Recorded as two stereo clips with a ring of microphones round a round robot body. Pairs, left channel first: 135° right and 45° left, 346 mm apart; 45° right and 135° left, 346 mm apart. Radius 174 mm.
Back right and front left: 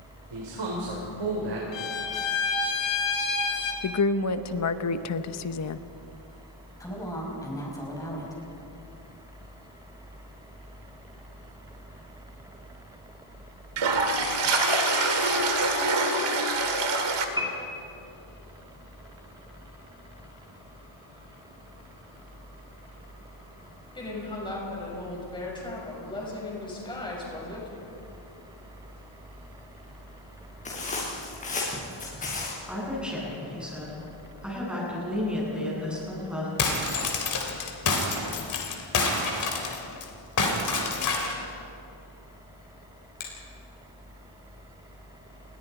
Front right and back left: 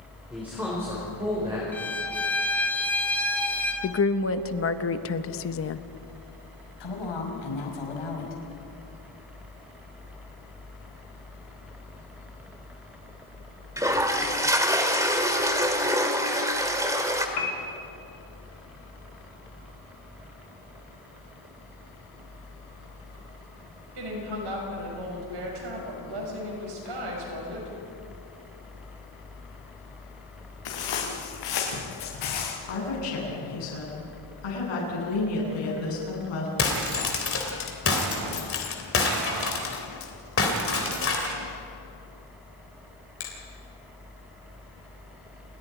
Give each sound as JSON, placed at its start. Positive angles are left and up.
{"t": 0.3, "sound": "a man speaking", "azimuth_deg": 50, "distance_m": 4.5}
{"t": 1.7, "sound": "a violin", "azimuth_deg": -130, "distance_m": 2.0}
{"t": 3.8, "sound": "a woman speaking", "azimuth_deg": -95, "distance_m": 0.8}
{"t": 6.8, "sound": "a woman speaking", "azimuth_deg": -55, "distance_m": 5.5}
{"t": 13.8, "sound": "a toilet flushing", "azimuth_deg": 55, "distance_m": 1.5}
{"t": 17.4, "sound": "a piano", "azimuth_deg": -30, "distance_m": 3.0}
{"t": 23.9, "sound": "a woman speaking", "azimuth_deg": 150, "distance_m": 6.0}
{"t": 30.6, "sound": "footsteps", "azimuth_deg": -65, "distance_m": 6.0}
{"t": 32.7, "sound": "a woman speaking", "azimuth_deg": -40, "distance_m": 7.5}
{"t": 36.6, "sound": "breaking glass", "azimuth_deg": -95, "distance_m": 3.0}
{"t": 43.2, "sound": "a finger snap", "azimuth_deg": -95, "distance_m": 6.0}